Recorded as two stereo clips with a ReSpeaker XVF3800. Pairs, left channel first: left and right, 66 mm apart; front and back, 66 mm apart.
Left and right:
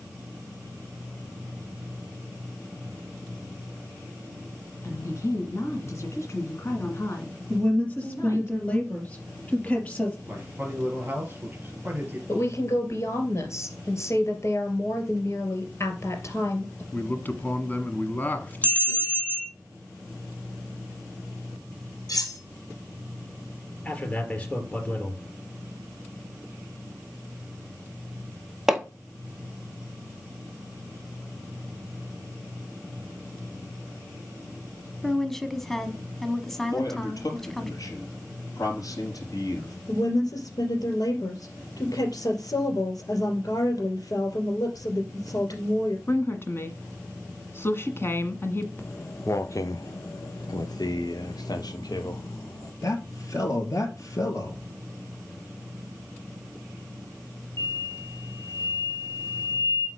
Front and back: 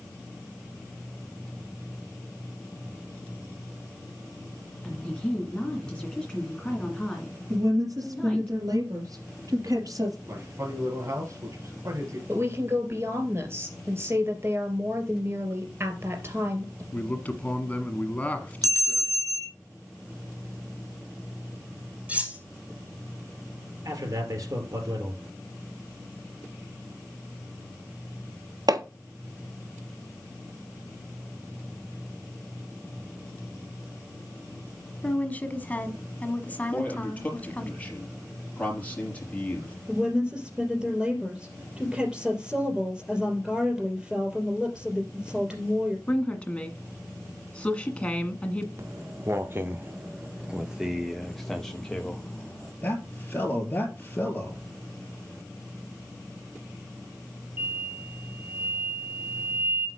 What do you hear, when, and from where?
4.8 s a woman speaking: 70° left, 2.5 m
7.5 s a woman speaking: 160° left, 3.5 m
10.3 s a man speaking: 150° right, 3.5 m
12.3 s a woman speaking: 130° left, 3 m
16.9 s a man speaking: 55° left, 1.5 m
18.6 s a bell: 160° left, 1.6 m
22.1 s cutlery clinking: 110° left, 3 m
23.9 s a man speaking: 160° left, 3.5 m
28.7 s hammering: 170° right, 1.2 m
35.0 s a woman speaking: 15° left, 1.0 m
36.7 s a man speaking: 65° left, 4 m
39.9 s a woman speaking: 100° left, 3 m
46.1 s a woman speaking: 65° left, 1.6 m
48.8 s footsteps: 145° left, 1.4 m; by 52.7 s 70° left, 2 m
52.8 s a man speaking: 60° left, 3.5 m
57.6 s an explosion: 125° left, 1.3 m